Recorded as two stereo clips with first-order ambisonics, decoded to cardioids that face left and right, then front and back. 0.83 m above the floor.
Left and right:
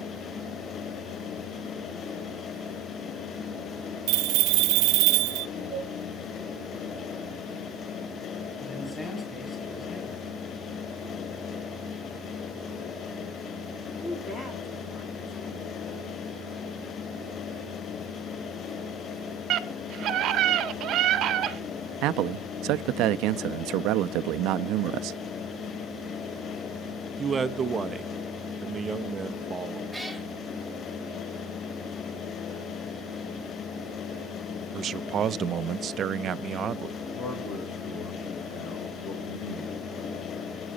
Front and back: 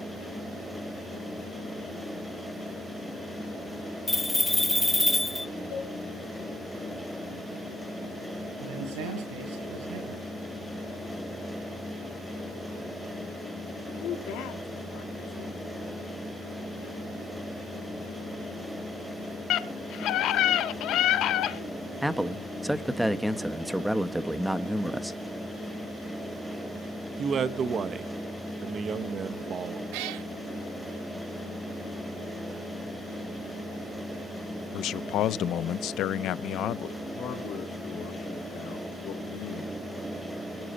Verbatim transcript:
Happily, such pathetic incidents are relatively not numerous. He led the way, and the young men followed. Mercer paused a moment, staring at me oddly.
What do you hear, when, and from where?
4.1 s a bell: 85° right, 1.0 m
5.7 s a cowbell: 5° right, 4 m
8.6 s a man speaking: 170° left, 6.5 m
14.0 s a woman speaking: 20° left, 2 m
19.5 s a scream: 45° right, 1.6 m
22.0 s a man speaking: 95° right, 0.6 m
27.2 s a man speaking: 145° right, 0.7 m
29.9 s a cat meowing: 175° right, 1.1 m
34.7 s a man speaking: 35° right, 0.5 m
37.1 s a man speaking: 55° left, 4.5 m